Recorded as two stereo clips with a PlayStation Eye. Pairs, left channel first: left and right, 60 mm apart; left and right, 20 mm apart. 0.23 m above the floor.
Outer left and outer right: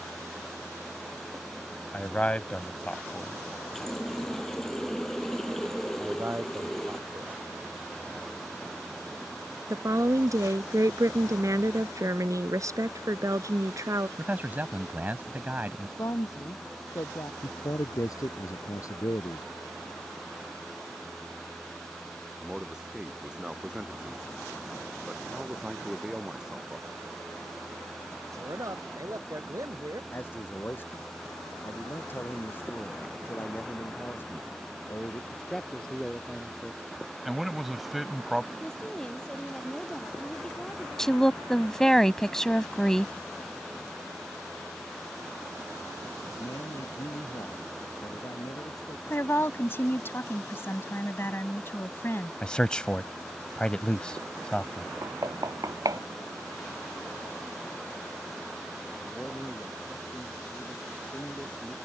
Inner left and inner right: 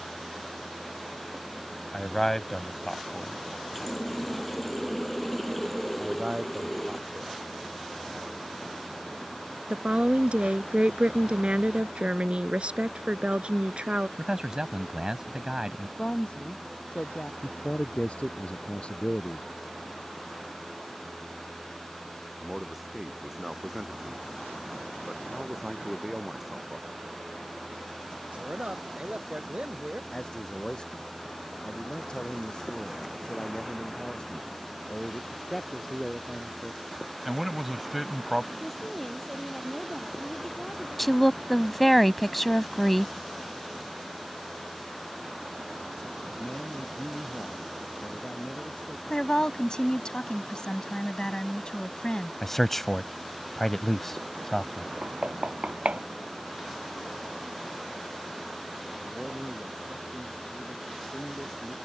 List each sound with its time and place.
1.9 s a man speaking: 20° left (ahead or behind)
3.7 s a running tap: 5° left (ahead or behind)
6.0 s a man speaking: 40° right (ahead or behind)
9.7 s a woman speaking: 65° right (ahead or behind)
14.2 s a man speaking: 30° right (ahead or behind)
16.0 s a woman speaking: 60° left (ahead or behind)
17.4 s a man speaking: 70° left (ahead or behind)
22.4 s a man speaking: 15° right (ahead or behind)
28.3 s a man speaking: 70° right (ahead or behind)
30.1 s a man speaking: 35° left (ahead or behind)
35.3 s a man speaking: 10° left (ahead or behind)
37.2 s a man speaking: 5° right (ahead or behind)
38.6 s a woman speaking: 10° left (ahead or behind)
41.0 s a woman speaking: 10° left (ahead or behind)
46.4 s a man speaking: 85° left
49.1 s a woman speaking: 40° left (ahead or behind)
52.4 s a man speaking: 15° left (ahead or behind)
55.0 s knocking: 80° right
59.0 s a man speaking: 25° left (ahead or behind)